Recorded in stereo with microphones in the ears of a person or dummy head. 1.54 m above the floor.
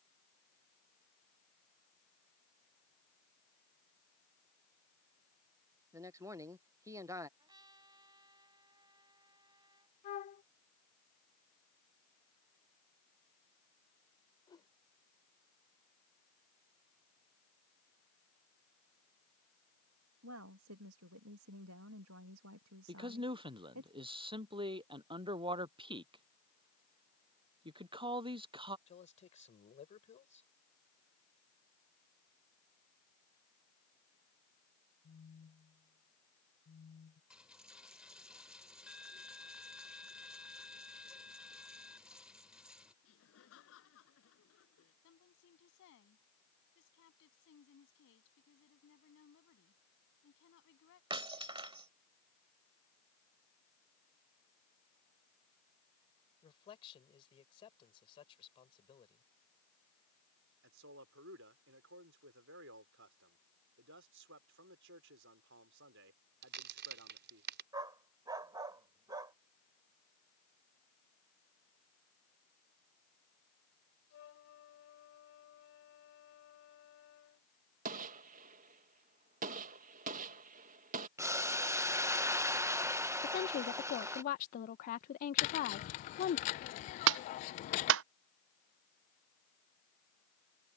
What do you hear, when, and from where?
5.9 s a man speaking: 20° right (ahead or behind)
7.4 s a trumpet: 25° right (ahead or behind)
10.0 s a flute: 50° left (ahead or behind)
14.5 s a whoosh: 25° left (ahead or behind)
20.2 s a woman speaking: 75° right (ahead or behind)
22.9 s a man speaking: 20° right (ahead or behind)
28.9 s a man speaking: 40° left (ahead or behind)
35.0 s a phone buzzing: 50° left (ahead or behind)
37.3 s a dropped coin: 5° right (ahead or behind)
43.0 s laughter: 75° left (ahead or behind)
45.0 s a woman speaking: 70° left (ahead or behind)
51.1 s breaking glass: 25° right (ahead or behind)
56.4 s a man speaking: 25° left (ahead or behind)
60.6 s a man speaking: 65° right (ahead or behind)
66.4 s a crack: 60° right (ahead or behind)
67.7 s a dog barking: 15° right (ahead or behind)
74.1 s a flute: 70° left (ahead or behind)
77.8 s a gunshot: 50° right (ahead or behind)
81.2 s boiling: 10° right (ahead or behind)
83.2 s a woman speaking: 45° left (ahead or behind)
85.4 s tapping: 40° left (ahead or behind)
87.1 s a clap: 70° right (ahead or behind)